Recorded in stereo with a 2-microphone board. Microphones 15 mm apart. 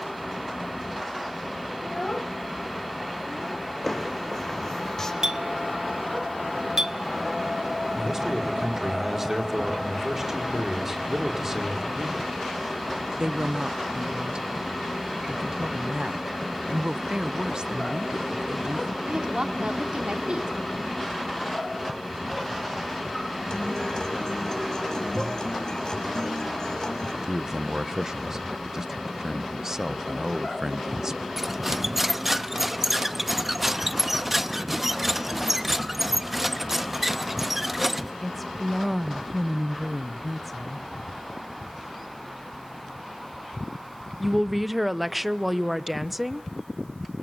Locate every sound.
1.8 s a child speaking: 35° left (ahead or behind), 1.0 m; by 3.7 s 5° right (ahead or behind), 1.7 m
3.8 s footsteps: 10° left (ahead or behind), 4 m; by 5.1 s 25° left (ahead or behind), 3.5 m
5.2 s a clink: 45° right (ahead or behind), 1.6 m
8.0 s a man speaking: 30° right (ahead or behind), 4.5 m
13.2 s a woman speaking: 65° right (ahead or behind), 0.6 m
19.1 s a woman speaking: 80° right, 3 m
23.5 s a guitar: 50° left (ahead or behind), 7 m
27.2 s a man speaking: 25° right (ahead or behind), 0.9 m
31.4 s cutlery clinking: 15° right (ahead or behind), 1.0 m
38.2 s a woman speaking: centre (ahead or behind), 0.9 m
44.2 s a woman speaking: 15° right (ahead or behind), 0.9 m